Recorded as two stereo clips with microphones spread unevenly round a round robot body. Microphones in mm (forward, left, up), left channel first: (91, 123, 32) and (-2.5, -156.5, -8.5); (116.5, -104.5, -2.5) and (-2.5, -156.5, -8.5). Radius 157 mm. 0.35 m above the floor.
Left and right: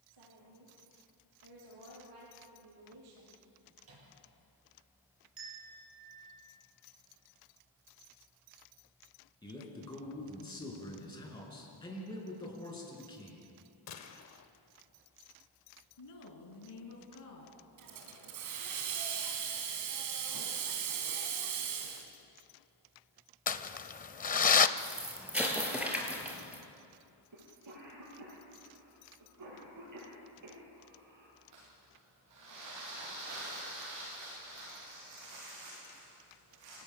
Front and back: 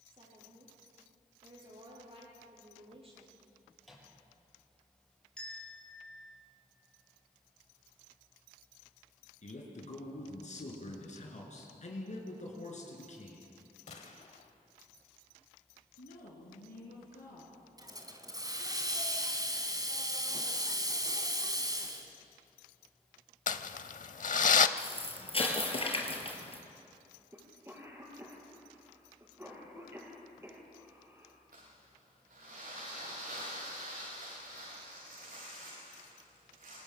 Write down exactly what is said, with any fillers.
Secondly, there is a royal right to information. He left the gold and silver in his house, and he went with the horse to the king. No, in the name of God.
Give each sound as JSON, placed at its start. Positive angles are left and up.
{"t": 0.1, "sound": "a woman speaking", "azimuth_deg": -115, "distance_m": 7.5}
{"t": 3.8, "sound": "a microwave", "azimuth_deg": -65, "distance_m": 7.0}
{"t": 5.4, "sound": "a bell", "azimuth_deg": -60, "distance_m": 5.5}
{"t": 9.4, "sound": "a man speaking", "azimuth_deg": -5, "distance_m": 5.5}
{"t": 13.9, "sound": "a gunshot", "azimuth_deg": 50, "distance_m": 1.5}
{"t": 16.0, "sound": "a woman speaking", "azimuth_deg": 50, "distance_m": 4.5}
{"t": 17.8, "sound": "a hiss", "azimuth_deg": -95, "distance_m": 3.0}
{"t": 23.5, "sound": "crumpling", "azimuth_deg": 5, "distance_m": 0.8}
{"t": 24.8, "sound": "an explosion", "azimuth_deg": -25, "distance_m": 3.5}
{"t": 27.3, "sound": "a cough", "azimuth_deg": -85, "distance_m": 7.0}
{"t": 31.5, "sound": "crumpling", "azimuth_deg": -150, "distance_m": 9.5}